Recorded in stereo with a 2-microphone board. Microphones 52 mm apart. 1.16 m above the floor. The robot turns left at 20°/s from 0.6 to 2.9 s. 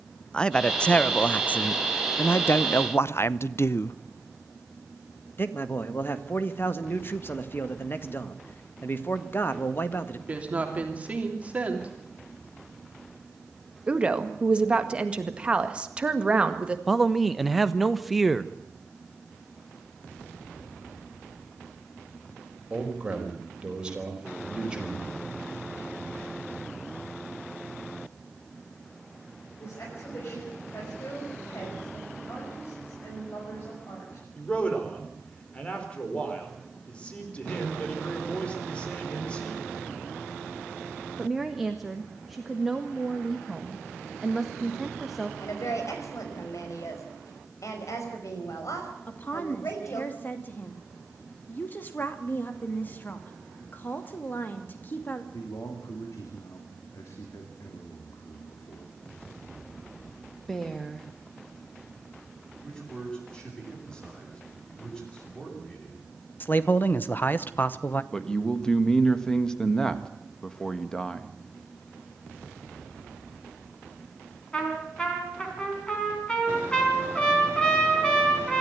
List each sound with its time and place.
0.3 s a man speaking: 160° left, 0.6 m; by 4.0 s 115° left, 0.6 m
5.4 s a man speaking: 45° left (ahead or behind), 1.5 m
10.3 s a woman speaking: 25° right (ahead or behind), 3 m
13.9 s a woman speaking: 20° right (ahead or behind), 1.9 m
16.9 s a man speaking: centre (ahead or behind), 1.0 m
22.7 s a man speaking: 15° right (ahead or behind), 4.5 m
29.6 s a woman speaking: 50° left (ahead or behind), 6.5 m
34.4 s a man speaking: 25° left (ahead or behind), 4.5 m
41.2 s a woman speaking: 5° right (ahead or behind), 1.5 m
45.4 s a woman speaking: 80° left, 5.5 m
49.1 s a woman speaking: 35° left (ahead or behind), 2.5 m
55.3 s a man speaking: 70° left (ahead or behind), 3 m
60.5 s a woman speaking: 5° left (ahead or behind), 1.3 m
62.6 s a man speaking: 15° left (ahead or behind), 9 m
66.4 s a man speaking: 35° left (ahead or behind), 1.0 m
68.1 s a man speaking: 15° left (ahead or behind), 1.6 m
74.5 s a trumpet: 15° left (ahead or behind), 5 m